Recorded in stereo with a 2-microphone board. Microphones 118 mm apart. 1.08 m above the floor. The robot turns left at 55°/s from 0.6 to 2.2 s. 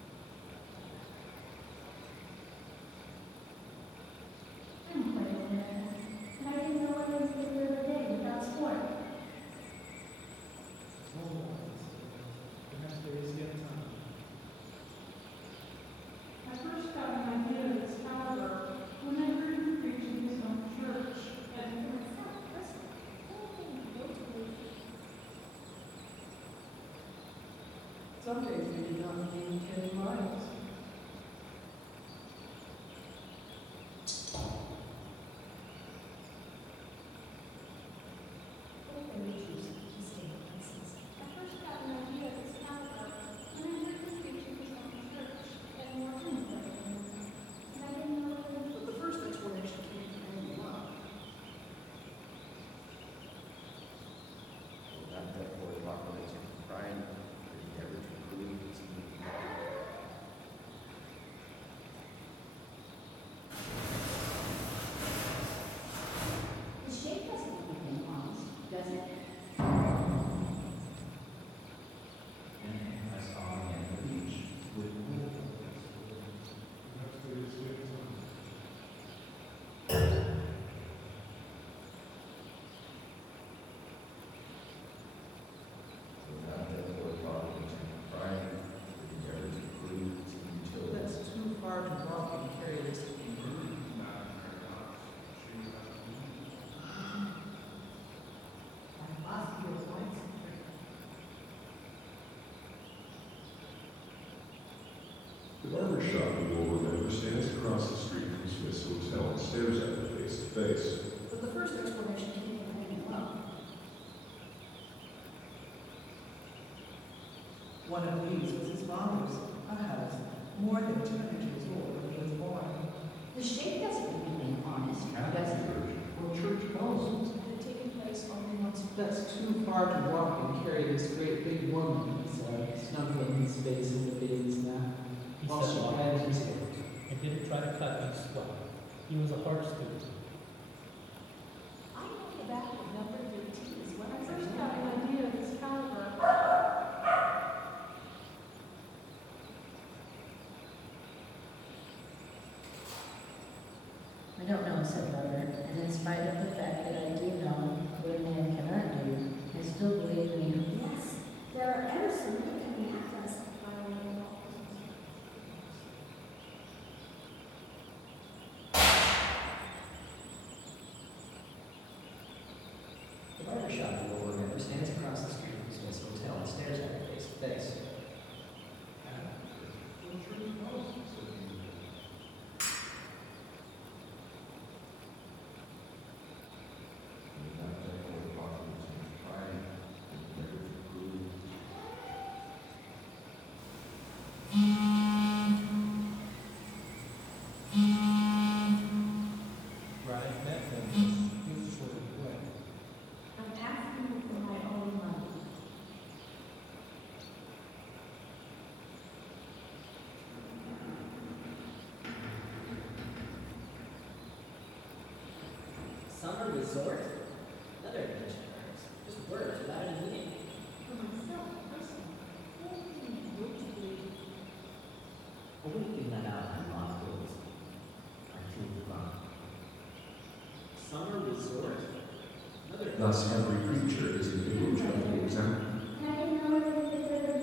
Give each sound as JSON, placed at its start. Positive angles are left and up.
{"t": 4.8, "sound": "a woman speaking", "side_deg": 45, "distance_m": 1.0}
{"t": 11.1, "sound": "a man speaking", "side_deg": 45, "distance_m": 1.5}
{"t": 16.4, "sound": "a woman speaking", "side_deg": 40, "distance_m": 1.5}
{"t": 21.8, "sound": "a woman speaking", "side_deg": -35, "distance_m": 0.6}
{"t": 28.2, "sound": "a woman speaking", "side_deg": 25, "distance_m": 1.6}
{"t": 34.1, "sound": "a gunshot", "side_deg": 60, "distance_m": 0.9}
{"t": 38.9, "sound": "a woman speaking", "side_deg": -15, "distance_m": 1.1}
{"t": 41.2, "sound": "a woman speaking", "side_deg": 70, "distance_m": 1.1}
{"t": 46.2, "sound": "a woman speaking", "side_deg": -50, "distance_m": 0.7}
{"t": 48.7, "sound": "a woman speaking", "side_deg": 10, "distance_m": 0.6}
{"t": 54.9, "sound": "a man speaking", "side_deg": 0, "distance_m": 0.6}
{"t": 59.2, "sound": "a squeak", "side_deg": 15, "distance_m": 0.7}
{"t": 63.5, "sound": "crumpling", "side_deg": 50, "distance_m": 2.0}
{"t": 66.8, "sound": "a woman speaking", "side_deg": -30, "distance_m": 0.5}
{"t": 69.6, "sound": "a door slam", "side_deg": 50, "distance_m": 1.3}
{"t": 72.6, "sound": "a man speaking", "side_deg": 15, "distance_m": 1.9}
{"t": 75.0, "sound": "a man speaking", "side_deg": 70, "distance_m": 1.8}
{"t": 79.9, "sound": "a clunk", "side_deg": 20, "distance_m": 1.7}
{"t": 86.2, "sound": "a man speaking", "side_deg": 75, "distance_m": 0.9}
{"t": 90.9, "sound": "a woman speaking", "side_deg": 20, "distance_m": 0.6}
{"t": 93.2, "sound": "a man speaking", "side_deg": 70, "distance_m": 0.8}
{"t": 96.7, "sound": "a gasp", "side_deg": 55, "distance_m": 1.8}
{"t": 99.0, "sound": "a man speaking", "side_deg": 70, "distance_m": 1.7}
{"t": 105.6, "sound": "a man speaking", "side_deg": 40, "distance_m": 1.4}
{"t": 111.3, "sound": "a woman speaking", "side_deg": 55, "distance_m": 1.1}
{"t": 117.8, "sound": "a woman speaking", "side_deg": 25, "distance_m": 1.3}
{"t": 123.3, "sound": "a woman speaking", "side_deg": 10, "distance_m": 1.3}
{"t": 125.1, "sound": "a man speaking", "side_deg": 20, "distance_m": 1.6}
{"t": 127.4, "sound": "a woman speaking", "side_deg": 35, "distance_m": 0.9}
{"t": 129.0, "sound": "a woman speaking", "side_deg": 70, "distance_m": 1.6}
{"t": 135.4, "sound": "a man speaking", "side_deg": -75, "distance_m": 0.5}
{"t": 141.9, "sound": "a woman speaking", "side_deg": 15, "distance_m": 0.6}
{"t": 144.1, "sound": "a woman speaking", "side_deg": 0, "distance_m": 0.9}
{"t": 146.2, "sound": "a shout", "side_deg": -10, "distance_m": 1.1}
{"t": 152.6, "sound": "a crack", "side_deg": 50, "distance_m": 1.9}
{"t": 154.4, "sound": "a woman speaking", "side_deg": 5, "distance_m": 1.0}
{"t": 160.7, "sound": "a woman speaking", "side_deg": -60, "distance_m": 1.1}
{"t": 163.6, "sound": "a woman speaking", "side_deg": 15, "distance_m": 1.5}
{"t": 168.7, "sound": "a gunshot", "side_deg": 35, "distance_m": 1.4}
{"t": 173.4, "sound": "a man speaking", "side_deg": 45, "distance_m": 1.0}
{"t": 179.0, "sound": "a man speaking", "side_deg": -10, "distance_m": 1.1}
{"t": 182.6, "sound": "breaking glass", "side_deg": 75, "distance_m": 1.8}
{"t": 187.3, "sound": "a man speaking", "side_deg": -55, "distance_m": 1.2}
{"t": 191.4, "sound": "a squeak", "side_deg": 40, "distance_m": 1.7}
{"t": 193.6, "sound": "a phone buzzing", "side_deg": 5, "distance_m": 0.8}
{"t": 200.0, "sound": "a man speaking", "side_deg": -35, "distance_m": 0.6}
{"t": 203.4, "sound": "a woman speaking", "side_deg": 55, "distance_m": 1.3}
{"t": 210.2, "sound": "a squeak", "side_deg": 30, "distance_m": 2.0}
{"t": 216.1, "sound": "a man speaking", "side_deg": -5, "distance_m": 0.7}
{"t": 220.9, "sound": "a woman speaking", "side_deg": 35, "distance_m": 1.5}
{"t": 225.6, "sound": "a man speaking", "side_deg": 15, "distance_m": 1.8}
{"t": 230.8, "sound": "a man speaking", "side_deg": 40, "distance_m": 1.2}
{"t": 233.0, "sound": "a man speaking", "side_deg": 30, "distance_m": 0.7}
{"t": 234.5, "sound": "a woman speaking", "side_deg": 20, "distance_m": 1.5}